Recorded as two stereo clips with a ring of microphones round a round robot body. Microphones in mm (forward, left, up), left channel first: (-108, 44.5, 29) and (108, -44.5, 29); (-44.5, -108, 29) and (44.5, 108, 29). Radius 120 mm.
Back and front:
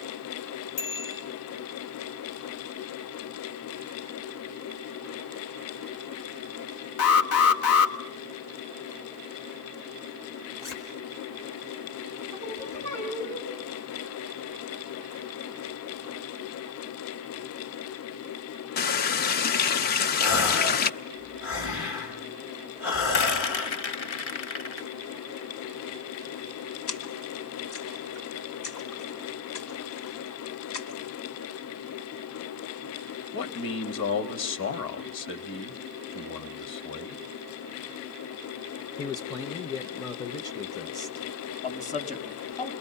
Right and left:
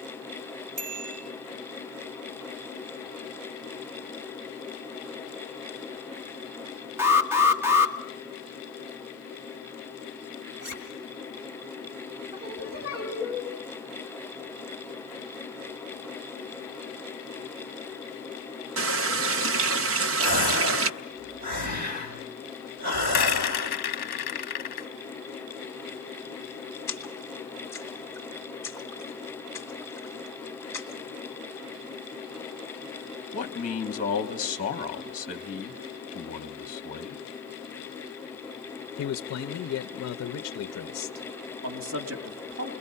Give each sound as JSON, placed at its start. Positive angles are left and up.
{"t": 0.8, "sound": "a bicycle bell", "azimuth_deg": 120, "distance_m": 7.0}
{"t": 7.0, "sound": "an alarm", "azimuth_deg": 145, "distance_m": 1.2}
{"t": 10.6, "sound": "a zipper", "azimuth_deg": 110, "distance_m": 4.5}
{"t": 12.3, "sound": "singing", "azimuth_deg": 145, "distance_m": 7.0}
{"t": 18.8, "sound": "a running tap", "azimuth_deg": 105, "distance_m": 0.7}
{"t": 20.2, "sound": "a gasp", "azimuth_deg": 120, "distance_m": 6.5}
{"t": 23.1, "sound": "a rattle", "azimuth_deg": -165, "distance_m": 1.8}
{"t": 26.9, "sound": "a splash", "azimuth_deg": 170, "distance_m": 1.5}
{"t": 33.3, "sound": "a man speaking", "azimuth_deg": -165, "distance_m": 1.8}
{"t": 39.0, "sound": "a man speaking", "azimuth_deg": -130, "distance_m": 0.6}
{"t": 41.6, "sound": "a man speaking", "azimuth_deg": 95, "distance_m": 2.5}